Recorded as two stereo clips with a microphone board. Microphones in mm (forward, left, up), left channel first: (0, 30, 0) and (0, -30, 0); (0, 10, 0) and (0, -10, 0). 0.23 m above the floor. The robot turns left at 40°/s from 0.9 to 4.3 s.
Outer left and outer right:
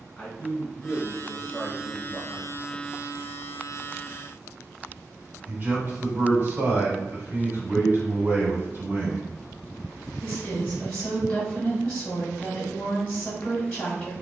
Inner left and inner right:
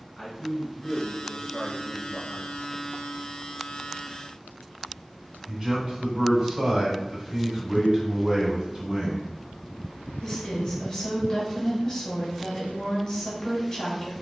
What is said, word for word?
I do really feel sorry to leave you behind. He jumped to the bird's side. The phoenix waved him away with its wing. This is of so definite a sort that it warrants separate chapter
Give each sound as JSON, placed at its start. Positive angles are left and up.
{"t": 0.2, "sound": "a man speaking", "azimuth_deg": 160, "distance_m": 1.9}
{"t": 5.5, "sound": "a man speaking", "side_deg": -35, "distance_m": 2.0}
{"t": 10.2, "sound": "a woman speaking", "side_deg": 10, "distance_m": 1.4}